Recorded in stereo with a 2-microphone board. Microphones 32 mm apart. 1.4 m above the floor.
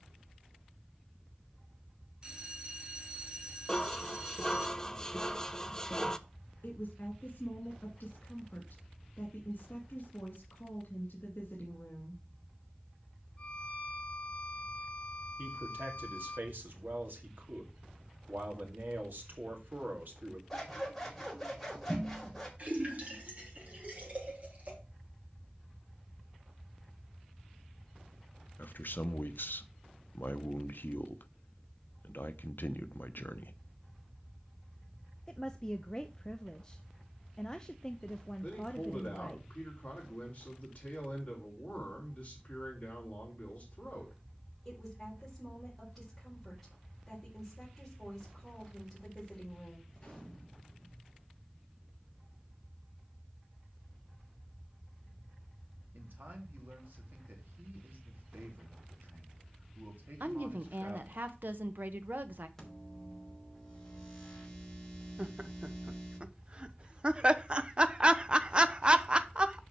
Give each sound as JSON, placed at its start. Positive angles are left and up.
{"t": 2.2, "sound": "a bell", "side_deg": -25, "distance_m": 1.3}
{"t": 3.7, "sound": "dishes clattering", "side_deg": 20, "distance_m": 0.6}
{"t": 6.6, "sound": "a woman speaking", "side_deg": 75, "distance_m": 2.5}
{"t": 13.4, "sound": "a violin", "side_deg": 30, "distance_m": 3.0}
{"t": 15.4, "sound": "a man speaking", "side_deg": -65, "distance_m": 2.0}
{"t": 20.5, "sound": "scissors", "side_deg": 5, "distance_m": 5.0}
{"t": 22.6, "sound": "a splash", "side_deg": -45, "distance_m": 3.0}
{"t": 28.6, "sound": "a man speaking", "side_deg": 80, "distance_m": 0.8}
{"t": 35.3, "sound": "a woman speaking", "side_deg": 25, "distance_m": 0.6}
{"t": 38.4, "sound": "a man speaking", "side_deg": 40, "distance_m": 4.5}
{"t": 44.6, "sound": "a woman speaking", "side_deg": 5, "distance_m": 4.5}
{"t": 49.9, "sound": "a gunshot", "side_deg": 20, "distance_m": 4.5}
{"t": 55.9, "sound": "a man speaking", "side_deg": -65, "distance_m": 2.5}
{"t": 60.2, "sound": "a woman speaking", "side_deg": -70, "distance_m": 1.0}
{"t": 62.6, "sound": "a microwave", "side_deg": 10, "distance_m": 5.0}
{"t": 65.2, "sound": "laughter", "side_deg": -30, "distance_m": 0.8}